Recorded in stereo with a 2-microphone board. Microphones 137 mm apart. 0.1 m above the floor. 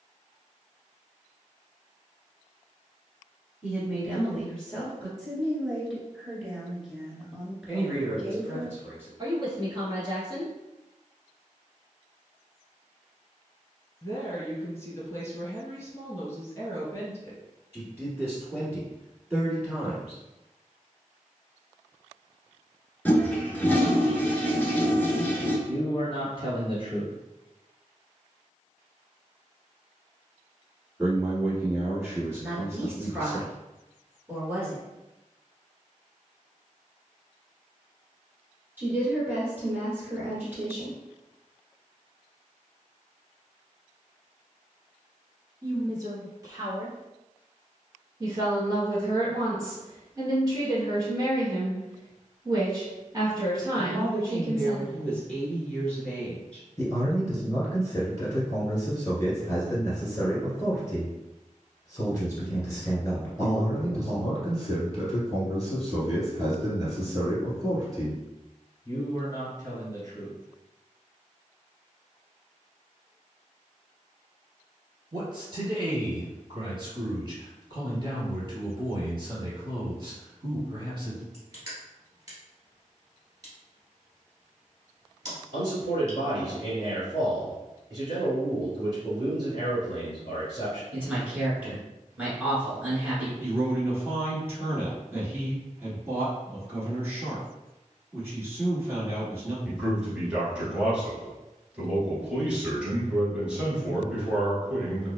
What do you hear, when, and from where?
3.6 s a woman speaking: 15° right (ahead or behind), 1.6 m; by 5.1 s 15° left (ahead or behind), 1.3 m
5.2 s a woman speaking: 5° right (ahead or behind), 1.5 m
7.7 s a man speaking: 15° right (ahead or behind), 1.6 m
9.2 s a woman speaking: 35° right (ahead or behind), 1.3 m
14.0 s a woman speaking: 20° left (ahead or behind), 1.4 m
17.7 s a man speaking: 15° right (ahead or behind), 1.5 m
23.1 s a toilet flushing: 15° left (ahead or behind), 0.6 m
25.7 s a man speaking: 40° right (ahead or behind), 1.5 m
31.0 s a man speaking: 20° right (ahead or behind), 1.1 m
32.4 s a woman speaking: 15° right (ahead or behind), 1.1 m
38.8 s a woman speaking: 15° right (ahead or behind), 1.3 m
45.6 s a woman speaking: 30° right (ahead or behind), 1.2 m
48.2 s a woman speaking: 30° right (ahead or behind), 1.6 m
53.8 s a woman speaking: 10° left (ahead or behind), 1.1 m
56.8 s a man speaking: 25° left (ahead or behind), 1.5 m
63.4 s a man speaking: 30° right (ahead or behind), 1.7 m
68.8 s a man speaking: 25° left (ahead or behind), 1.2 m
75.1 s a man speaking: 35° right (ahead or behind), 1.6 m
81.3 s crushing: 25° right (ahead or behind), 1.9 m
85.5 s a man speaking: 25° right (ahead or behind), 2.0 m
90.9 s a man speaking: 10° right (ahead or behind), 1.5 m
93.4 s a man speaking: 15° right (ahead or behind), 1.2 m
99.7 s a man speaking: 10° right (ahead or behind), 1.2 m